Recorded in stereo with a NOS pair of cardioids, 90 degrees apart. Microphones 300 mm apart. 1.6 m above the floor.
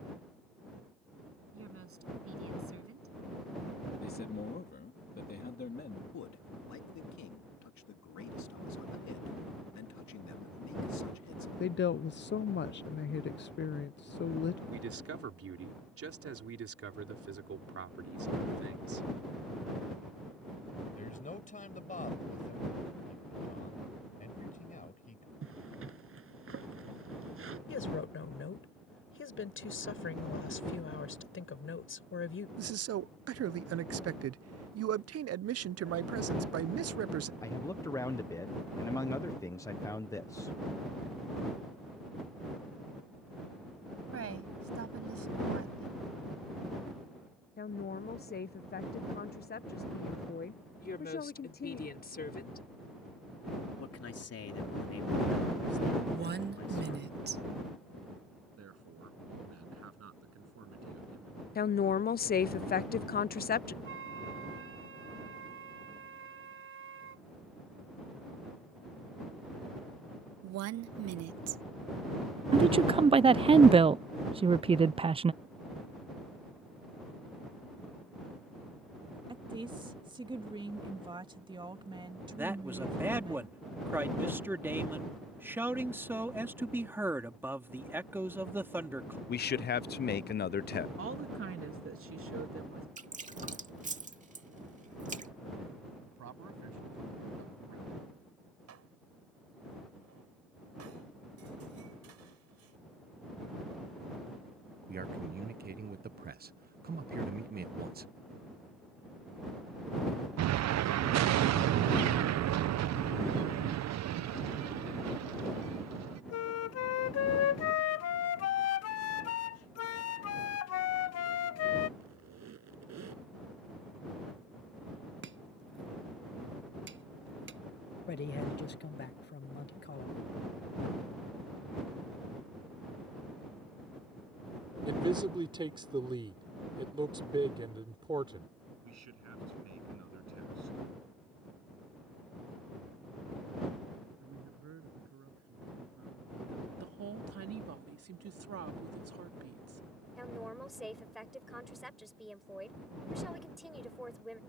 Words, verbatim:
Your most obedient servant. They said, moreover, that they had their men would, like the king, touch the great stones on the head, and touching them make such heads. They dealt with so much and they had experienced so little. We discover beauty just as we discover the physical properties of things. There's no time to bother with them. And reaching out, he... He has wrote no note. He has been too suffering the last few hours to think of notes or of you. This is so utterly unexpected. You obtain admission to my presence by misrepresenting... I have looked around a bit, and among other things I found this. Pray, stop and listen quietly. How normal, safe, effective contraceptives can be employed. Your or most obedient servant. What can I say that will enable you to understand? One minute. Therefore, men have not the conformity of women. How normal, safe, effective contraception. One minute. When did you come by that handbill? She repeated passionately. At this, Sigurd Ring invited the old man to... That was a bad one, cried Mister Damon, shouting so as to be heard above the echoes of the thunderclap. We should have to make another test. All the kindness that she showed them was... Proper official. We are communicating with the press. Come up here to meet me at once. Freddie had just come back from Monte Carlo. It visibly takes the lead. It looks big and important. We should have to make another test. We have heard of the corruption. The whole tiny body seemed to throb with its heartbeats. How normal, safe, effective contraceptives be employed? Or shall we continue to force women?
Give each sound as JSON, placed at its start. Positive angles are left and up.
{"t": 1.5, "sound": "a woman speaking", "azimuth_deg": -50}
{"t": 4.0, "sound": "a man speaking", "azimuth_deg": 30}
{"t": 6.1, "sound": "a man speaking", "azimuth_deg": 70}
{"t": 11.6, "sound": "a woman speaking", "azimuth_deg": 35}
{"t": 14.7, "sound": "a man speaking", "azimuth_deg": -50}
{"t": 20.9, "sound": "a man speaking", "azimuth_deg": 25}
{"t": 25.4, "sound": "a zipper", "azimuth_deg": -45}
{"t": 27.7, "sound": "a woman speaking", "azimuth_deg": 45}
{"t": 32.6, "sound": "a man speaking", "azimuth_deg": -55}
{"t": 37.4, "sound": "a man speaking", "azimuth_deg": 10}
{"t": 44.1, "sound": "a woman speaking", "azimuth_deg": -50}
{"t": 47.6, "sound": "a woman speaking", "azimuth_deg": 30}
{"t": 50.8, "sound": "a woman speaking", "azimuth_deg": 30}
{"t": 53.8, "sound": "a man speaking", "azimuth_deg": 50}
{"t": 56.1, "sound": "a woman speaking", "azimuth_deg": -35}
{"t": 58.6, "sound": "a man speaking", "azimuth_deg": -55}
{"t": 61.5, "sound": "a woman speaking", "azimuth_deg": 30}
{"t": 63.8, "sound": "a flute", "azimuth_deg": -45}
{"t": 70.4, "sound": "a woman speaking", "azimuth_deg": -60}
{"t": 72.5, "sound": "a woman speaking", "azimuth_deg": -20}
{"t": 79.3, "sound": "a woman speaking", "azimuth_deg": -15}
{"t": 82.4, "sound": "a man speaking", "azimuth_deg": -5}
{"t": 89.3, "sound": "a man speaking", "azimuth_deg": 35}
{"t": 91.0, "sound": "a woman speaking", "azimuth_deg": -45}
{"t": 93.0, "sound": "dripping", "azimuth_deg": -25}
{"t": 96.1, "sound": "a man speaking", "azimuth_deg": -65}
{"t": 98.7, "sound": "dishes clattering", "azimuth_deg": -60}
{"t": 104.9, "sound": "a man speaking", "azimuth_deg": -30}
{"t": 110.4, "sound": "an explosion", "azimuth_deg": -65}
{"t": 116.3, "sound": "a flute", "azimuth_deg": 55}
{"t": 122.0, "sound": "a squeak", "azimuth_deg": -60}
{"t": 125.2, "sound": "chopping", "azimuth_deg": -40}
{"t": 128.1, "sound": "a man speaking", "azimuth_deg": 35}
{"t": 134.8, "sound": "a man speaking", "azimuth_deg": -15}
{"t": 138.8, "sound": "a man speaking", "azimuth_deg": -60}
{"t": 144.2, "sound": "a man speaking", "azimuth_deg": -55}
{"t": 146.8, "sound": "a woman speaking", "azimuth_deg": -55}
{"t": 150.2, "sound": "a woman speaking", "azimuth_deg": 0}